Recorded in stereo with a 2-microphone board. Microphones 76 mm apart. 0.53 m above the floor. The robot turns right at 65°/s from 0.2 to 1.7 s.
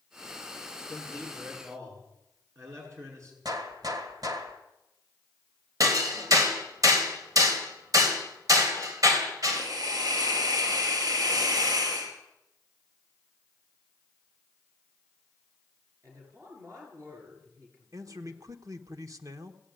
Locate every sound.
0.9 s a man speaking: 170° left, 7.5 m; by 3.4 s 140° right, 7.5 m
3.5 s a gunshot: 55° right (ahead or behind), 1.8 m
5.8 s hammering: 50° right (ahead or behind), 3 m
9.5 s a hiss: 55° right (ahead or behind), 4.5 m
16.0 s a woman speaking: 45° right (ahead or behind), 7.5 m
17.9 s a man speaking: 50° right (ahead or behind), 1.2 m